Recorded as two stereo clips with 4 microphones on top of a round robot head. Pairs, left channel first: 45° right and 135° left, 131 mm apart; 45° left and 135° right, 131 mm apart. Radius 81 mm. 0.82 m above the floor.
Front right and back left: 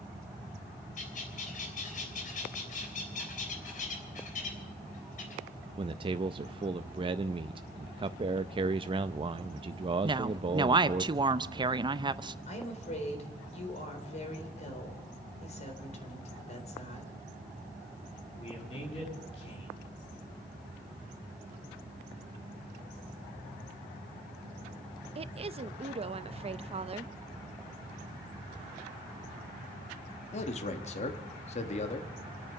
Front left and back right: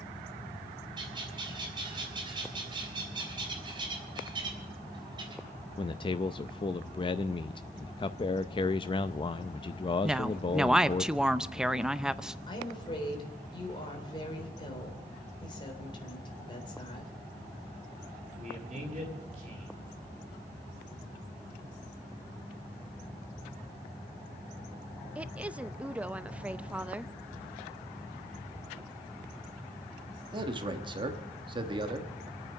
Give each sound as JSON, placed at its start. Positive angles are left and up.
{"t": 1.0, "sound": "a bird", "azimuth_deg": -75, "distance_m": 3.5}
{"t": 5.8, "sound": "a man speaking", "azimuth_deg": 90, "distance_m": 0.5}
{"t": 10.0, "sound": "a woman speaking", "azimuth_deg": 145, "distance_m": 0.7}
{"t": 12.5, "sound": "a woman speaking", "azimuth_deg": -10, "distance_m": 4.0}
{"t": 18.4, "sound": "a man speaking", "azimuth_deg": -90, "distance_m": 8.5}
{"t": 25.1, "sound": "a woman speaking", "azimuth_deg": 150, "distance_m": 0.7}
{"t": 30.3, "sound": "a man speaking", "azimuth_deg": -80, "distance_m": 1.2}